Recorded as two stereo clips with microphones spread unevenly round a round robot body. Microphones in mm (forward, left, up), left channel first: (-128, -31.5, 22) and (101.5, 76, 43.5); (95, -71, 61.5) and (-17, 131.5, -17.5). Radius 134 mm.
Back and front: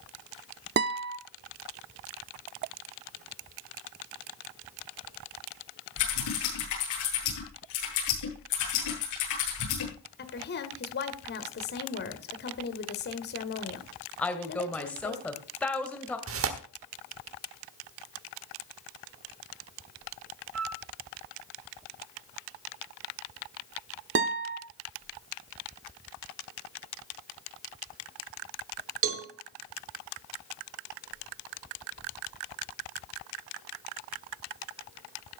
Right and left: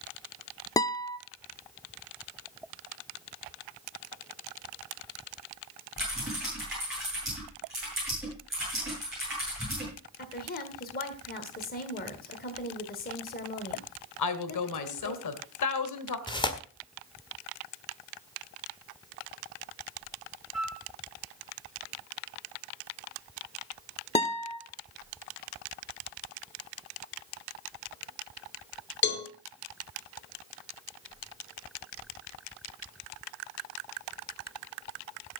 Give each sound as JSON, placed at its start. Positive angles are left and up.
{"t": 0.8, "sound": "a guitar", "azimuth_deg": 35, "distance_m": 0.6}
{"t": 6.0, "sound": "typing on a keyboard", "azimuth_deg": -155, "distance_m": 9.5}
{"t": 10.2, "sound": "a woman speaking", "azimuth_deg": -125, "distance_m": 1.8}
{"t": 14.2, "sound": "a woman speaking", "azimuth_deg": -70, "distance_m": 1.7}
{"t": 16.3, "sound": "tearing paper", "azimuth_deg": 20, "distance_m": 1.5}
{"t": 20.5, "sound": "a flute", "azimuth_deg": 40, "distance_m": 2.0}
{"t": 24.1, "sound": "a guitar", "azimuth_deg": 15, "distance_m": 1.5}
{"t": 29.0, "sound": "a cowbell", "azimuth_deg": -10, "distance_m": 1.5}